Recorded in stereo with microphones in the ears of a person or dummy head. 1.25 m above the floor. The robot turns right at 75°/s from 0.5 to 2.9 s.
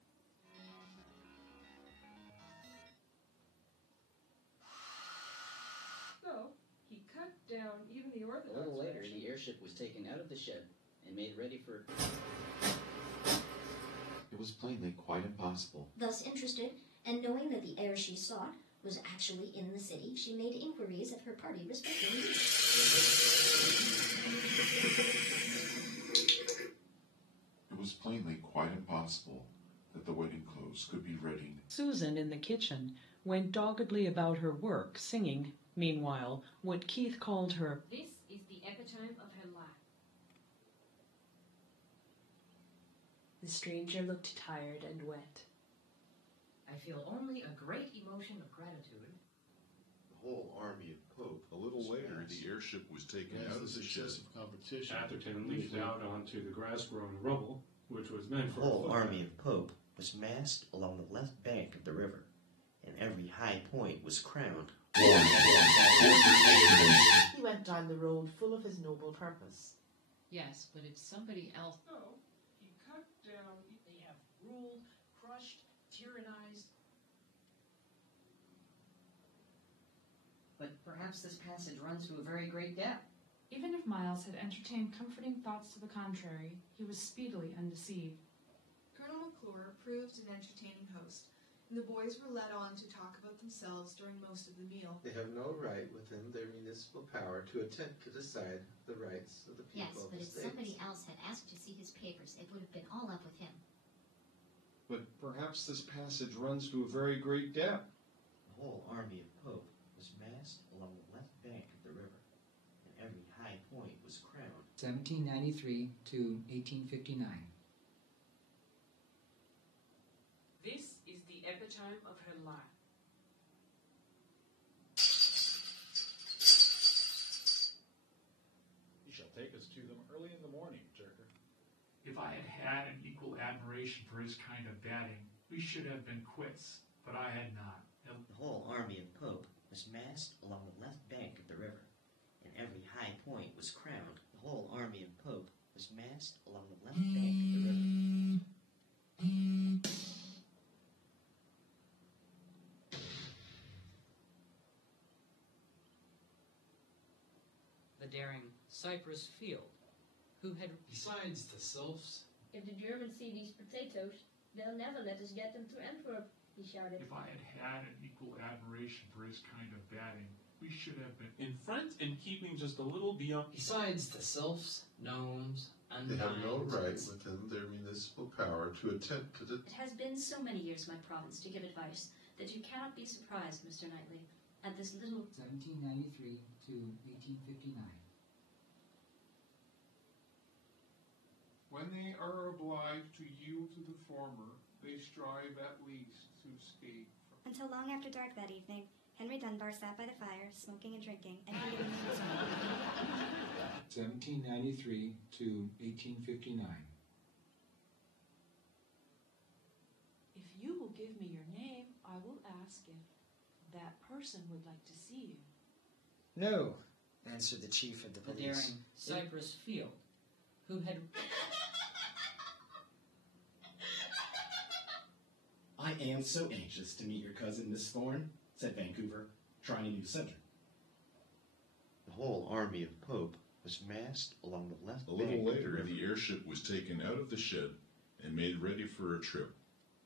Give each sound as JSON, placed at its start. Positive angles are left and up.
{"t": 4.6, "sound": "a hair dryer", "side_deg": 75, "distance_m": 2.5}
{"t": 6.2, "sound": "a woman speaking", "side_deg": 75, "distance_m": 1.6}
{"t": 8.5, "sound": "a man speaking", "side_deg": 20, "distance_m": 1.8}
{"t": 11.9, "sound": "chopping", "side_deg": -40, "distance_m": 1.0}
{"t": 14.3, "sound": "a man speaking", "side_deg": 35, "distance_m": 1.3}
{"t": 16.0, "sound": "a woman speaking", "side_deg": 55, "distance_m": 1.3}
{"t": 21.8, "sound": "a hiss", "side_deg": 50, "distance_m": 0.9}
{"t": 27.7, "sound": "a man speaking", "side_deg": 45, "distance_m": 1.1}
{"t": 31.7, "sound": "a woman speaking", "side_deg": 0, "distance_m": 0.5}
{"t": 37.9, "sound": "a woman speaking", "side_deg": 30, "distance_m": 1.2}
{"t": 43.4, "sound": "a woman speaking", "side_deg": 15, "distance_m": 0.5}
{"t": 46.7, "sound": "a man speaking", "side_deg": 65, "distance_m": 2.0}
{"t": 50.1, "sound": "a man speaking", "side_deg": 70, "distance_m": 1.7}
{"t": 51.5, "sound": "a man speaking", "side_deg": 65, "distance_m": 0.6}
{"t": 53.3, "sound": "a man speaking", "side_deg": 30, "distance_m": 0.8}
{"t": 54.9, "sound": "a man speaking", "side_deg": -5, "distance_m": 1.2}
{"t": 58.5, "sound": "a man speaking", "side_deg": -70, "distance_m": 0.8}
{"t": 64.9, "sound": "an alarm", "side_deg": 55, "distance_m": 0.7}
{"t": 67.3, "sound": "a woman speaking", "side_deg": -10, "distance_m": 0.8}
{"t": 70.3, "sound": "a woman speaking", "side_deg": -50, "distance_m": 0.6}
{"t": 71.8, "sound": "a woman speaking", "side_deg": 10, "distance_m": 2.5}
{"t": 73.8, "sound": "a man speaking", "side_deg": 15, "distance_m": 2.5}
{"t": 80.6, "sound": "a man speaking", "side_deg": 40, "distance_m": 0.9}
{"t": 83.5, "sound": "a woman speaking", "side_deg": -5, "distance_m": 1.6}
{"t": 89.0, "sound": "a woman speaking", "side_deg": 65, "distance_m": 1.3}
{"t": 95.0, "sound": "a man speaking", "side_deg": 70, "distance_m": 1.6}
{"t": 99.7, "sound": "a woman speaking", "side_deg": 75, "distance_m": 1.9}
{"t": 104.9, "sound": "a man speaking", "side_deg": -20, "distance_m": 1.0}
{"t": 108.5, "sound": "a man speaking", "side_deg": 65, "distance_m": 1.4}
{"t": 114.8, "sound": "a man speaking", "side_deg": -70, "distance_m": 0.9}
{"t": 120.6, "sound": "a woman speaking", "side_deg": 75, "distance_m": 2.5}
{"t": 125.0, "sound": "a rattle", "side_deg": 40, "distance_m": 1.4}
{"t": 129.1, "sound": "a man speaking", "side_deg": -10, "distance_m": 0.8}
{"t": 132.0, "sound": "a man speaking", "side_deg": 80, "distance_m": 2.5}
{"t": 138.3, "sound": "a man speaking", "side_deg": 60, "distance_m": 1.0}
{"t": 144.3, "sound": "a man speaking", "side_deg": -45, "distance_m": 0.8}
{"t": 146.9, "sound": "a phone buzzing", "side_deg": 40, "distance_m": 1.8}
{"t": 149.8, "sound": "a snare drum", "side_deg": -5, "distance_m": 1.0}
{"t": 152.9, "sound": "an explosion", "side_deg": 60, "distance_m": 0.8}
{"t": 158.0, "sound": "a man speaking", "side_deg": 60, "distance_m": 0.6}
{"t": 160.9, "sound": "a man speaking", "side_deg": 55, "distance_m": 2.0}
{"t": 162.5, "sound": "a woman speaking", "side_deg": 50, "distance_m": 0.8}
{"t": 167.0, "sound": "a man speaking", "side_deg": 10, "distance_m": 2.5}
{"t": 171.4, "sound": "a man speaking", "side_deg": 85, "distance_m": 1.4}
{"t": 173.5, "sound": "a man speaking", "side_deg": 55, "distance_m": 1.6}
{"t": 176.1, "sound": "a man speaking", "side_deg": 85, "distance_m": 1.8}
{"t": 179.7, "sound": "a woman speaking", "side_deg": 65, "distance_m": 1.5}
{"t": 185.3, "sound": "a man speaking", "side_deg": 85, "distance_m": 2.5}
{"t": 191.7, "sound": "a man speaking", "side_deg": 50, "distance_m": 1.3}
{"t": 197.4, "sound": "a woman speaking", "side_deg": -35, "distance_m": 0.6}
{"t": 201.5, "sound": "laughter", "side_deg": 70, "distance_m": 0.5}
{"t": 203.9, "sound": "a man speaking", "side_deg": -45, "distance_m": 1.3}
{"t": 210.3, "sound": "a woman speaking", "side_deg": 5, "distance_m": 0.8}
{"t": 216.4, "sound": "a man speaking", "side_deg": 15, "distance_m": 0.6}
{"t": 218.2, "sound": "a man speaking", "side_deg": -35, "distance_m": 0.9}
{"t": 221.1, "sound": "laughter", "side_deg": 65, "distance_m": 1.3}
{"t": 225.8, "sound": "a man speaking", "side_deg": 40, "distance_m": 1.1}
{"t": 232.1, "sound": "a man speaking", "side_deg": 5, "distance_m": 0.7}
{"t": 235.1, "sound": "a man speaking", "side_deg": 55, "distance_m": 0.7}